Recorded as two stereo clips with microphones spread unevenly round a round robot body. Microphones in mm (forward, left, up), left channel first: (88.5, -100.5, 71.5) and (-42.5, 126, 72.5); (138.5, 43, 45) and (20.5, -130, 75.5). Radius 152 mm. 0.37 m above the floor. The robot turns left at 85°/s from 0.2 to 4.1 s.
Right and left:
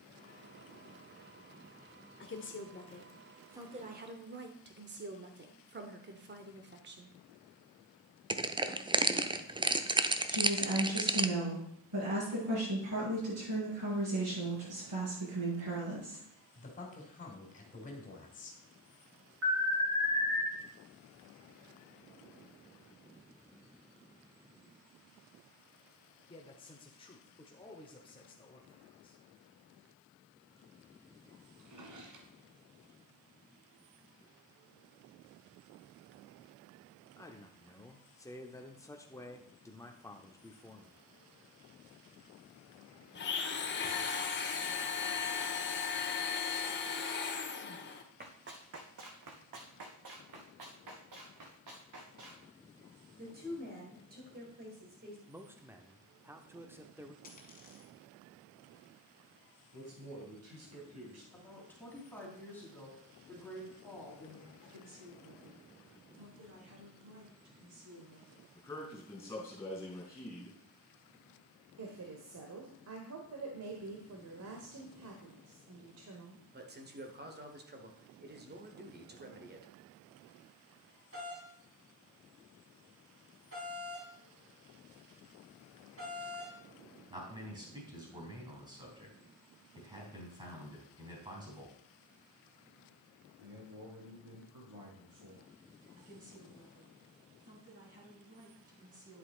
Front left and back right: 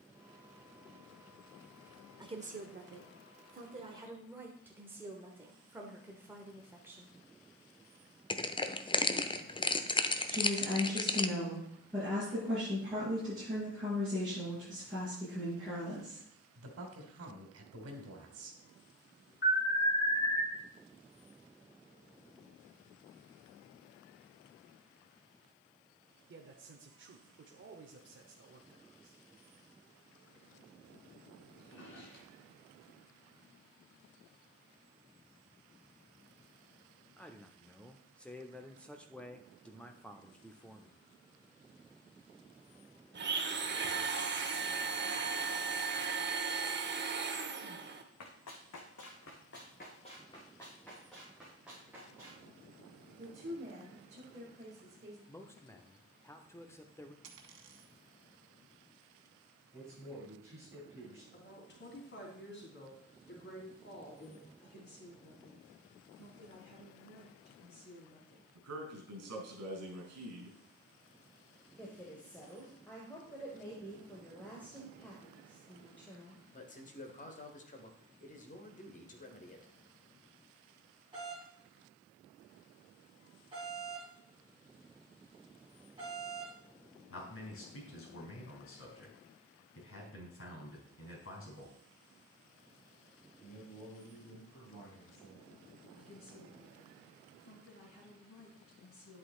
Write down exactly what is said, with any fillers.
I concealed nothing, felt that I had a right to conceal nothing from her confiding affection. She was anxious to know, but asked the question partly to turn the conversation, which was fast becoming perilous. The bucket hung at the windlass. He had that sense of truth, which always upsets the organized. I do not know, save that in such way did my fathers before me. The two men took their places facing. Most men have to accept their... Once more, the two spectators. About twenty-five years ago, the great fall in I concealed nothing. Not that I had a right to conceal nothing. Kirk has been subsidizing Rahid. If it is settled, I hope that it may be for your lasting happiness and eternal. But since you have caused all this trouble, it is your duty to remedy it. Not many speeches were made on the subject. It had been found inadvisable. And what we been providing for. I concealed. I thought that I had a right to conceal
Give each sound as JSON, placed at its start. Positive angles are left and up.
{"t": 2.2, "sound": "a woman speaking", "azimuth_deg": -50, "distance_m": 1.1}
{"t": 8.3, "sound": "crushing", "azimuth_deg": 60, "distance_m": 0.7}
{"t": 10.3, "sound": "a woman speaking", "azimuth_deg": 145, "distance_m": 6.0}
{"t": 16.6, "sound": "a man speaking", "azimuth_deg": -120, "distance_m": 2.5}
{"t": 19.4, "sound": "an alarm", "azimuth_deg": 90, "distance_m": 5.5}
{"t": 26.3, "sound": "a man speaking", "azimuth_deg": -125, "distance_m": 1.0}
{"t": 31.6, "sound": "a drawer", "azimuth_deg": 100, "distance_m": 2.0}
{"t": 37.2, "sound": "a man speaking", "azimuth_deg": 0, "distance_m": 0.9}
{"t": 43.1, "sound": "a blender", "azimuth_deg": -95, "distance_m": 1.3}
{"t": 48.2, "sound": "running footsteps", "azimuth_deg": 60, "distance_m": 2.0}
{"t": 53.2, "sound": "a woman speaking", "azimuth_deg": 170, "distance_m": 2.0}
{"t": 55.3, "sound": "a man speaking", "azimuth_deg": 50, "distance_m": 0.8}
{"t": 57.2, "sound": "a dropped coin", "azimuth_deg": -120, "distance_m": 1.6}
{"t": 59.7, "sound": "a man speaking", "azimuth_deg": 155, "distance_m": 4.0}
{"t": 61.3, "sound": "a woman speaking", "azimuth_deg": 25, "distance_m": 3.0}
{"t": 64.6, "sound": "a woman speaking", "azimuth_deg": 105, "distance_m": 5.5}
{"t": 68.5, "sound": "a man speaking", "azimuth_deg": -140, "distance_m": 4.5}
{"t": 71.8, "sound": "a woman speaking", "azimuth_deg": 135, "distance_m": 1.4}
{"t": 76.5, "sound": "a man speaking", "azimuth_deg": 80, "distance_m": 1.6}
{"t": 81.1, "sound": "a doorbell", "azimuth_deg": 165, "distance_m": 4.5}
{"t": 87.1, "sound": "a man speaking", "azimuth_deg": 50, "distance_m": 4.0}
{"t": 93.4, "sound": "a man speaking", "azimuth_deg": 110, "distance_m": 4.5}
{"t": 96.0, "sound": "a woman speaking", "azimuth_deg": 60, "distance_m": 3.5}